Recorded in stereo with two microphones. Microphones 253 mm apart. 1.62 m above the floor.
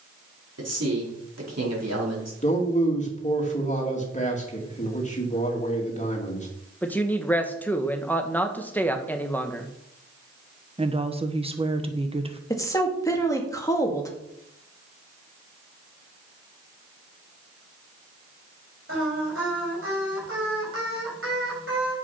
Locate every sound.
0.6 s a man speaking: 75° right (ahead or behind), 4.5 m; by 2.3 s 85° right, 4.5 m
2.4 s a man speaking: 30° left (ahead or behind), 3 m
6.8 s a woman speaking: 5° left (ahead or behind), 1.5 m
10.8 s a woman speaking: 20° right (ahead or behind), 1.5 m
12.5 s a woman speaking: 10° left (ahead or behind), 2.5 m
18.9 s singing: 55° right (ahead or behind), 4 m